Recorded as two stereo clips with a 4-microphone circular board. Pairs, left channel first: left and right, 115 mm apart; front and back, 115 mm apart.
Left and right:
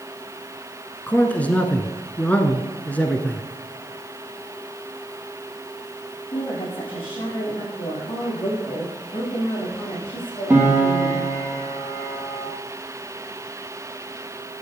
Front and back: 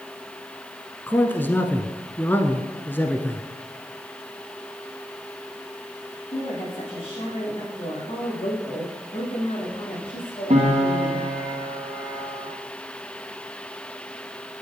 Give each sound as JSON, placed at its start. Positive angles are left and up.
{"t": 1.1, "sound": "a man speaking", "azimuth_deg": 35, "distance_m": 1.1}
{"t": 6.3, "sound": "a woman speaking", "azimuth_deg": 45, "distance_m": 7.5}
{"t": 10.5, "sound": "a piano", "azimuth_deg": -165, "distance_m": 3.0}